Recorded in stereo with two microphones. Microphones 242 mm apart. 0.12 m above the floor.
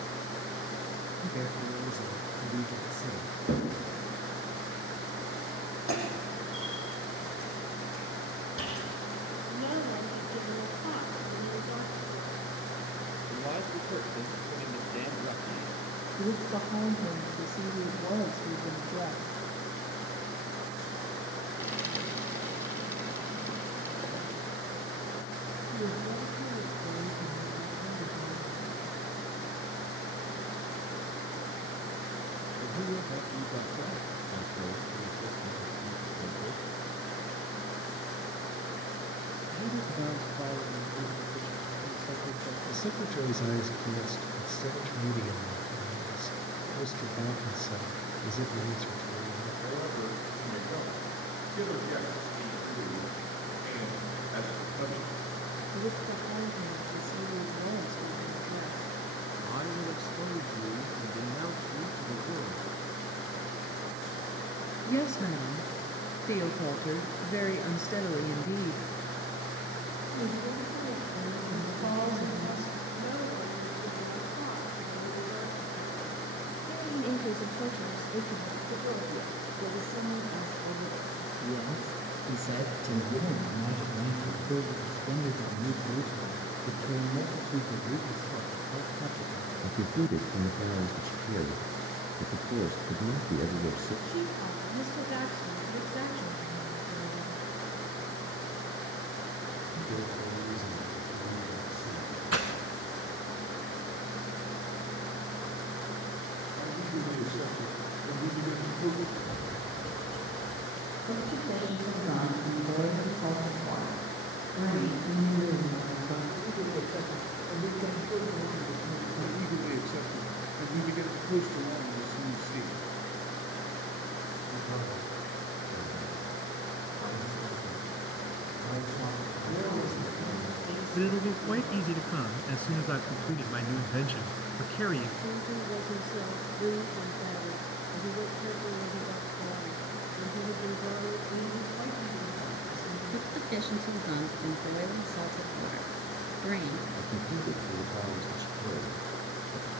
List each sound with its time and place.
1.2 s a man speaking: 45° right (ahead or behind), 2.5 m
3.5 s a crack: 65° right (ahead or behind), 6.5 m
9.5 s a woman speaking: 70° right (ahead or behind), 3.5 m
13.3 s a man speaking: 30° right (ahead or behind), 2.5 m
16.2 s a woman speaking: 20° right (ahead or behind), 2.5 m
21.6 s frying: 10° right (ahead or behind), 4 m
25.7 s a woman speaking: 55° right (ahead or behind), 4 m
32.6 s a man speaking: 25° right (ahead or behind), 1.5 m
39.5 s a woman speaking: 20° right (ahead or behind), 2.5 m
42.7 s a man speaking: 5° left (ahead or behind), 2 m
49.6 s a man speaking: 60° right (ahead or behind), 8 m
55.7 s a woman speaking: 55° right (ahead or behind), 2.0 m
59.4 s a man speaking: 20° right (ahead or behind), 1.3 m
64.9 s a woman speaking: 10° left (ahead or behind), 1.8 m
70.1 s a woman speaking: 50° right (ahead or behind), 6.5 m
71.5 s a woman speaking: 70° right (ahead or behind), 5 m
72.9 s a woman speaking: 60° right (ahead or behind), 5.5 m
76.7 s a woman speaking: 5° left (ahead or behind), 3 m
78.7 s a woman speaking: 60° right (ahead or behind), 3.5 m
81.4 s a man speaking: 30° right (ahead or behind), 2 m
82.9 s a man speaking: 20° right (ahead or behind), 3.5 m
89.6 s a man speaking: 40° right (ahead or behind), 1.3 m
94.0 s a woman speaking: 60° right (ahead or behind), 3 m
99.8 s a man speaking: 70° right (ahead or behind), 4 m
102.3 s breaking glass: 85° right, 3 m
106.6 s a man speaking: 60° right (ahead or behind), 5.5 m
109.0 s writing: 25° right (ahead or behind), 3.5 m
111.0 s a woman speaking: 50° right (ahead or behind), 7.5 m
116.3 s a man speaking: 20° right (ahead or behind), 6 m
119.2 s a man speaking: 55° right (ahead or behind), 3 m
124.5 s a man speaking: 80° right, 8 m
129.4 s a man speaking: 75° right (ahead or behind), 6 m
130.9 s a man speaking: 5° left (ahead or behind), 1.1 m
135.2 s a woman speaking: 20° right (ahead or behind), 1.7 m
141.3 s a man speaking: 60° right (ahead or behind), 6.5 m
143.1 s a woman speaking: 45° right (ahead or behind), 1.9 m
147.0 s a man speaking: 15° right (ahead or behind), 3 m